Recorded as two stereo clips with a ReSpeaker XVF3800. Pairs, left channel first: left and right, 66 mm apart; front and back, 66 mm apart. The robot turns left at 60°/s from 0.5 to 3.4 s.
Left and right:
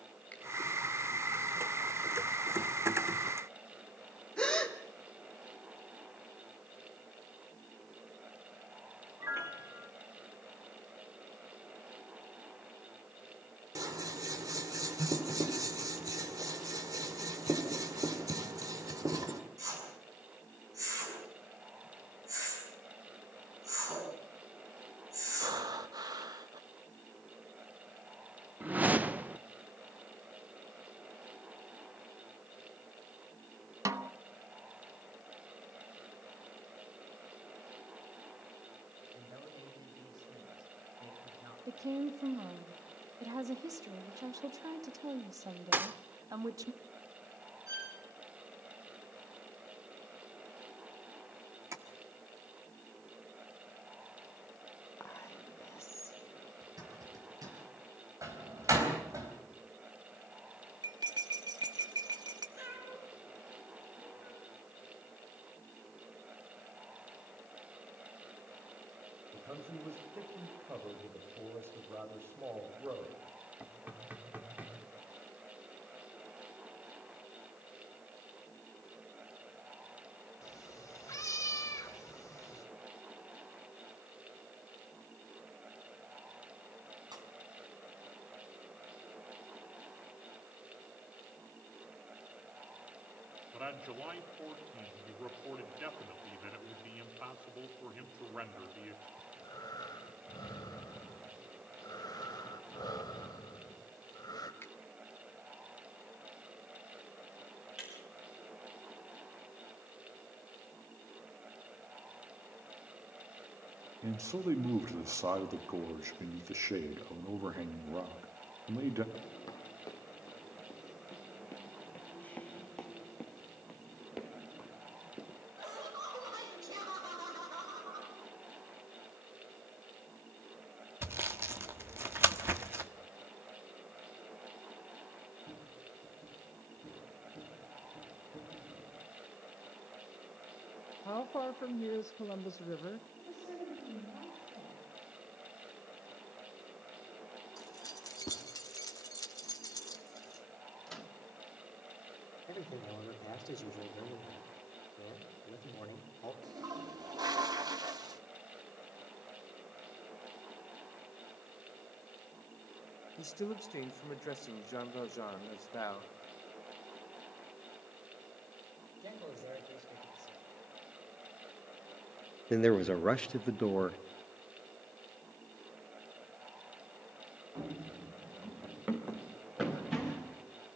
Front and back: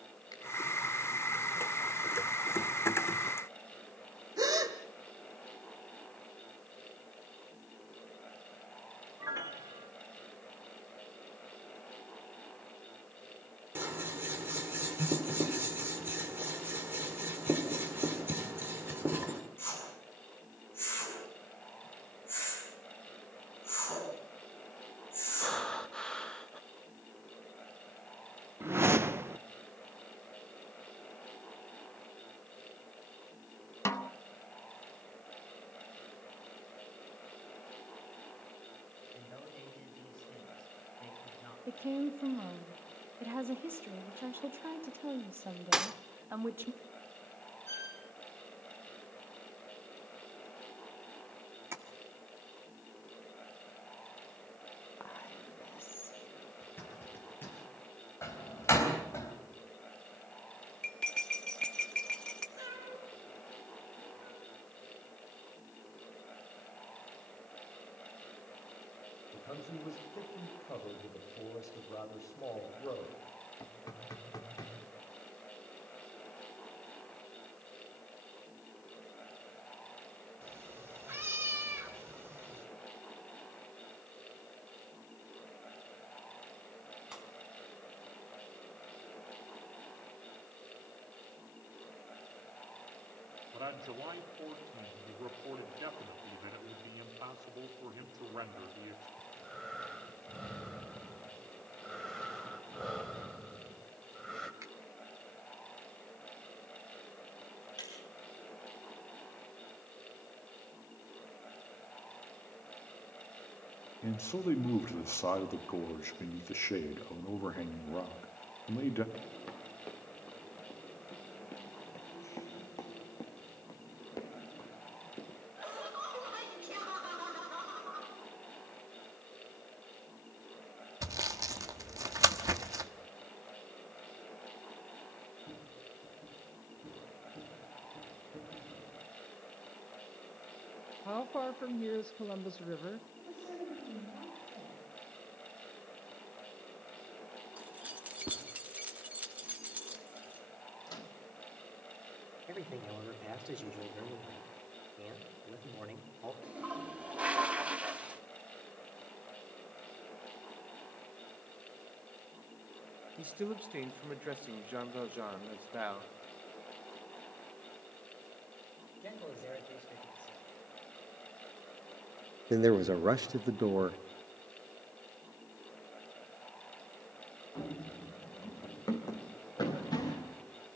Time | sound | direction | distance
0.3 | a finger snap | 20° left | 5.5 m
4.4 | a gasp | 165° left | 1.6 m
9.2 | a piano | 140° right | 1.1 m
13.8 | scissors | 120° right | 2.5 m
19.6 | a whoosh | 55° right | 6.5 m
25.4 | breathing | 75° right | 0.9 m
28.6 | a whoosh | 145° right | 0.6 m
33.9 | a snare drum | 50° right | 0.8 m
39.1 | a man speaking | 75° right | 5.5 m
41.7 | a woman speaking | 120° right | 1.1 m
45.7 | a thud | 110° right | 0.7 m
47.7 | a violin | 55° right | 7.5 m
51.7 | tapping | 130° right | 2.0 m
55.0 | whispering | 45° left | 0.7 m
56.6 | a zipper | 60° right | 5 m
58.2 | a door slam | 50° right | 4 m
60.8 | cutlery clinking | 75° right | 1.2 m
62.6 | a cat meowing | 140° right | 5.5 m
69.3 | a man speaking | 35° right | 4 m
73.6 | knocking | 25° right | 1.8 m
80.4 | a cat meowing | 125° left | 2.0 m
87.1 | a pop | 100° right | 4 m
93.5 | a man speaking | 160° right | 2.5 m
99.2 | breathing | 85° left | 2 m
104.6 | a finger snap | 140° left | 2 m
107.8 | breaking glass | 10° right | 5.5 m
114.0 | a man speaking | 50° right | 1.6 m
119.1 | footsteps | 80° left | 2 m
125.6 | laughter | 110° right | 6 m
131.0 | sawing | 145° right | 1.0 m
135.5 | a rattle | 125° right | 8 m
141.1 | a woman speaking | 70° left | 0.6 m
143.2 | a woman speaking | 110° right | 6.5 m
147.6 | keys jangling | 115° left | 1.1 m
150.9 | a microwave | 5° left | 1.6 m
152.5 | a man speaking | 105° left | 2.5 m
156.4 | a toilet flushing | 105° right | 0.5 m
163.2 | a man speaking | 115° left | 1.1 m
169.0 | a man speaking | 70° right | 4 m
172.5 | a man speaking | 165° left | 0.6 m
177.6 | running footsteps | 50° right | 3.5 m